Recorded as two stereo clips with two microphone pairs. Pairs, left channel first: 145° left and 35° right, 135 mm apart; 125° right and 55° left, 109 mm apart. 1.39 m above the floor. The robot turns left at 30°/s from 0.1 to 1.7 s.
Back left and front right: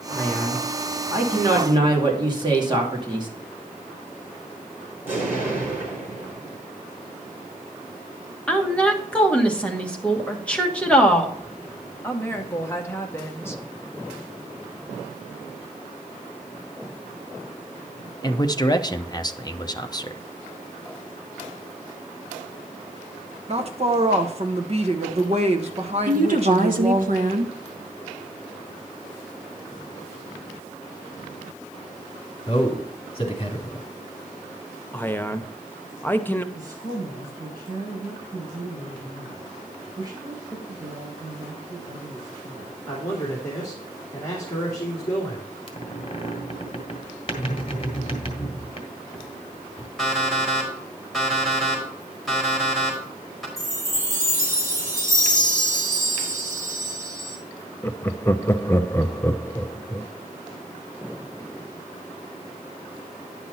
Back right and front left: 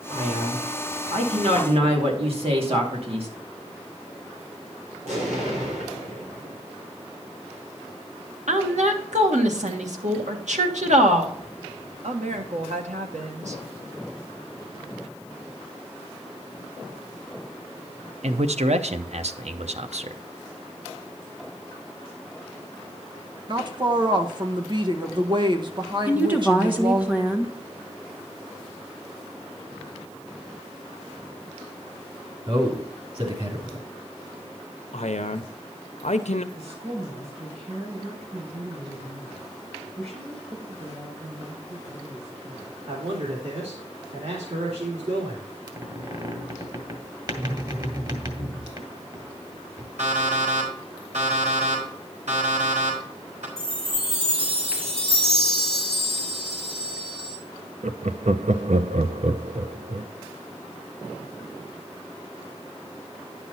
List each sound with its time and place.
0.1 s a man speaking: 70° left, 2.5 m; by 3.3 s 20° left, 2.5 m
5.0 s an explosion: 40° left, 4.5 m
8.5 s a woman speaking: 60° left, 1.6 m
12.0 s a woman speaking: 70° left, 1.1 m
18.2 s a man speaking: 80° left, 0.7 m
23.5 s a woman speaking: 5° left, 1.2 m
26.1 s a woman speaking: 20° right, 1.4 m
32.5 s a man speaking: 90° left, 3 m
34.9 s a man speaking: 140° right, 0.7 m
36.5 s a woman speaking: 25° left, 5.5 m
42.9 s a man speaking: 70° left, 3 m
45.7 s a squeak: 100° left, 1.8 m
50.0 s an alarm clock: 55° left, 4 m
53.6 s a chime: 30° left, 2 m
57.8 s laughter: 65° left, 0.6 m